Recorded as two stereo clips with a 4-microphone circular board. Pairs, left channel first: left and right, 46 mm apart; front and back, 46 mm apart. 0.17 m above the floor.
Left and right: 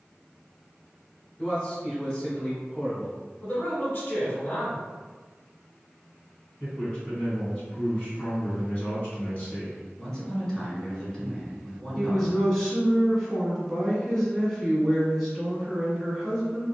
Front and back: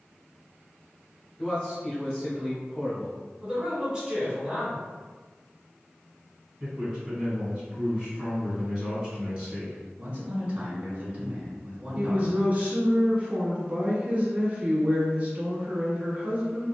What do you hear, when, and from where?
1.4 s a man speaking: 45° left, 1.3 m
3.4 s a man speaking: 105° left, 1.4 m
6.6 s a man speaking: 115° left, 1.7 m
10.0 s a man speaking: 155° left, 1.4 m
11.9 s a woman speaking: 175° right, 1.3 m